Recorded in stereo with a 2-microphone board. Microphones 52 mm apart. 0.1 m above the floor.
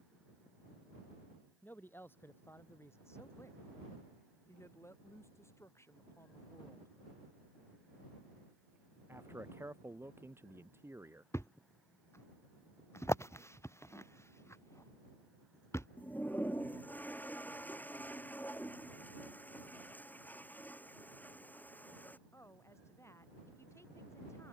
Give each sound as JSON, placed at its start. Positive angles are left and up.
{"t": 1.6, "sound": "a man speaking", "side_deg": 40}
{"t": 4.5, "sound": "a woman speaking", "side_deg": 60}
{"t": 9.1, "sound": "a man speaking", "side_deg": -50}
{"t": 11.3, "sound": "a thud", "side_deg": 60}
{"t": 16.0, "sound": "a toilet flushing", "side_deg": 30}
{"t": 22.3, "sound": "a woman speaking", "side_deg": 60}